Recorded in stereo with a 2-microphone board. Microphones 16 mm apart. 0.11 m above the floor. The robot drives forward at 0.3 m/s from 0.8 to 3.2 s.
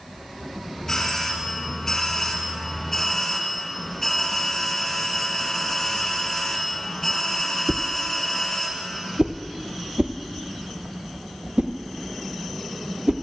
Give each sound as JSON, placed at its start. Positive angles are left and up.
{"t": 0.9, "sound": "a doorbell", "side_deg": 20, "distance_m": 1.8}
{"t": 7.7, "sound": "a whoosh", "side_deg": -65, "distance_m": 0.6}